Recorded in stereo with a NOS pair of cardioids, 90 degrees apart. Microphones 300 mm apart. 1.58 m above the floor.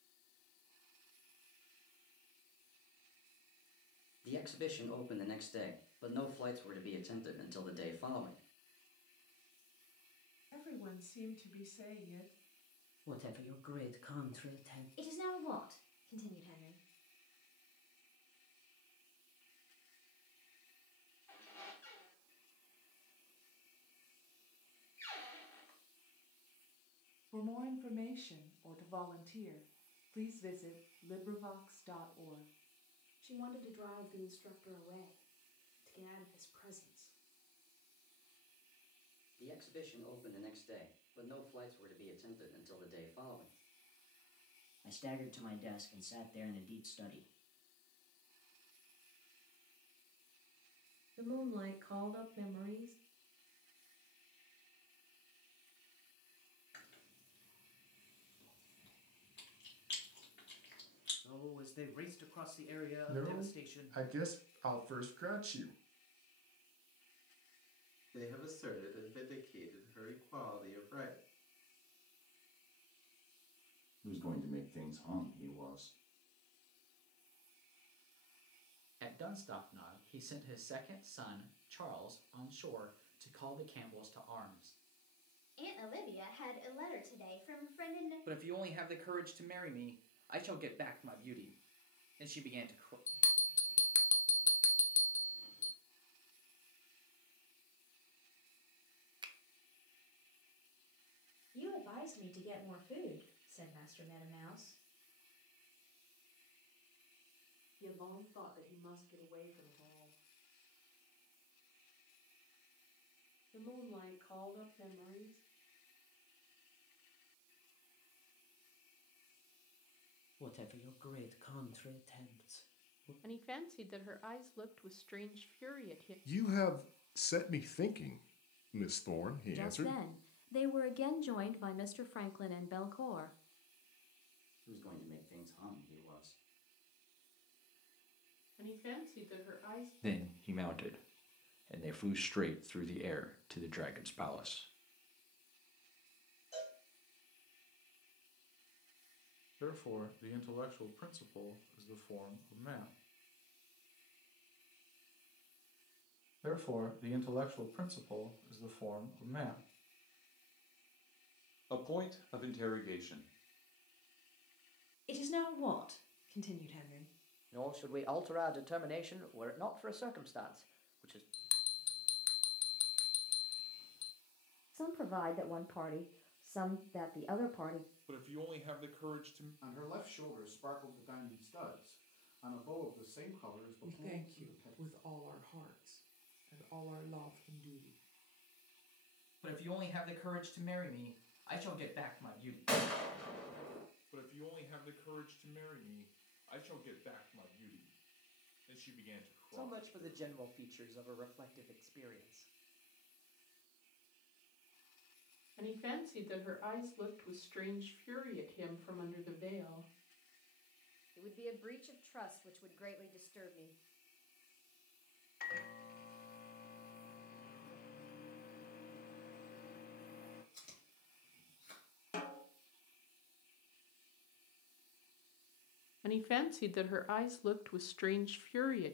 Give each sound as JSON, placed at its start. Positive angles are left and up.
{"t": 4.2, "sound": "a man speaking", "azimuth_deg": 50, "distance_m": 1.4}
{"t": 10.5, "sound": "a woman speaking", "azimuth_deg": 60, "distance_m": 1.8}
{"t": 13.1, "sound": "a woman speaking", "azimuth_deg": 55, "distance_m": 1.1}
{"t": 15.0, "sound": "a woman speaking", "azimuth_deg": 50, "distance_m": 1.0}
{"t": 21.3, "sound": "a squeak", "azimuth_deg": 10, "distance_m": 1.3}
{"t": 27.3, "sound": "a woman speaking", "azimuth_deg": 5, "distance_m": 1.1}
{"t": 33.2, "sound": "a woman speaking", "azimuth_deg": 40, "distance_m": 3.5}
{"t": 39.4, "sound": "a man speaking", "azimuth_deg": 30, "distance_m": 3.0}
{"t": 44.8, "sound": "a man speaking", "azimuth_deg": 25, "distance_m": 2.0}
{"t": 51.2, "sound": "a woman speaking", "azimuth_deg": -45, "distance_m": 1.1}
{"t": 56.7, "sound": "chewing", "azimuth_deg": 35, "distance_m": 1.8}
{"t": 61.2, "sound": "a man speaking", "azimuth_deg": 50, "distance_m": 1.2}
{"t": 63.1, "sound": "a man speaking", "azimuth_deg": -45, "distance_m": 1.1}
{"t": 68.1, "sound": "a man speaking", "azimuth_deg": 15, "distance_m": 3.0}
{"t": 74.0, "sound": "a man speaking", "azimuth_deg": 10, "distance_m": 2.5}
{"t": 79.0, "sound": "a man speaking", "azimuth_deg": -45, "distance_m": 1.0}
{"t": 85.6, "sound": "a woman speaking", "azimuth_deg": 55, "distance_m": 1.6}
{"t": 88.3, "sound": "a man speaking", "azimuth_deg": -30, "distance_m": 0.9}
{"t": 93.1, "sound": "a bell", "azimuth_deg": 25, "distance_m": 0.7}
{"t": 99.2, "sound": "a finger snap", "azimuth_deg": -15, "distance_m": 0.6}
{"t": 101.5, "sound": "a woman speaking", "azimuth_deg": 15, "distance_m": 2.5}
{"t": 107.8, "sound": "a woman speaking", "azimuth_deg": 40, "distance_m": 3.0}
{"t": 113.5, "sound": "a woman speaking", "azimuth_deg": 15, "distance_m": 3.0}
{"t": 120.4, "sound": "a woman speaking", "azimuth_deg": 25, "distance_m": 0.8}
{"t": 123.2, "sound": "a woman speaking", "azimuth_deg": 5, "distance_m": 0.5}
{"t": 126.2, "sound": "a man speaking", "azimuth_deg": 35, "distance_m": 0.6}
{"t": 129.6, "sound": "a woman speaking", "azimuth_deg": 50, "distance_m": 0.6}
{"t": 134.7, "sound": "a man speaking", "azimuth_deg": 50, "distance_m": 1.7}
{"t": 138.6, "sound": "a woman speaking", "azimuth_deg": 45, "distance_m": 2.0}
{"t": 140.0, "sound": "a man speaking", "azimuth_deg": 0, "distance_m": 0.8}
{"t": 146.5, "sound": "a cowbell", "azimuth_deg": 20, "distance_m": 3.0}
{"t": 149.6, "sound": "a man speaking", "azimuth_deg": 55, "distance_m": 0.9}
{"t": 156.4, "sound": "a man speaking", "azimuth_deg": -5, "distance_m": 1.7}
{"t": 161.7, "sound": "a man speaking", "azimuth_deg": 10, "distance_m": 1.1}
{"t": 165.1, "sound": "a woman speaking", "azimuth_deg": 25, "distance_m": 0.8}
{"t": 167.5, "sound": "a man speaking", "azimuth_deg": 0, "distance_m": 0.8}
{"t": 171.3, "sound": "a bell", "azimuth_deg": 60, "distance_m": 0.5}
{"t": 174.7, "sound": "a woman speaking", "azimuth_deg": 5, "distance_m": 0.7}
{"t": 178.1, "sound": "a man speaking", "azimuth_deg": -20, "distance_m": 0.8}
{"t": 179.6, "sound": "a man speaking", "azimuth_deg": 20, "distance_m": 1.7}
{"t": 183.8, "sound": "a woman speaking", "azimuth_deg": -30, "distance_m": 1.0}
{"t": 189.4, "sound": "a man speaking", "azimuth_deg": 65, "distance_m": 1.7}
{"t": 192.7, "sound": "a gunshot", "azimuth_deg": 5, "distance_m": 1.9}
{"t": 194.1, "sound": "a man speaking", "azimuth_deg": 25, "distance_m": 1.6}
{"t": 199.5, "sound": "a man speaking", "azimuth_deg": -10, "distance_m": 0.9}
{"t": 205.6, "sound": "a woman speaking", "azimuth_deg": 35, "distance_m": 3.0}
{"t": 211.2, "sound": "a woman speaking", "azimuth_deg": 5, "distance_m": 0.9}
{"t": 215.4, "sound": "a microwave", "azimuth_deg": 30, "distance_m": 0.5}
{"t": 220.5, "sound": "chewing", "azimuth_deg": 25, "distance_m": 2.5}
{"t": 222.1, "sound": "a snare drum", "azimuth_deg": 30, "distance_m": 1.3}
{"t": 226.0, "sound": "a woman speaking", "azimuth_deg": 60, "distance_m": 0.5}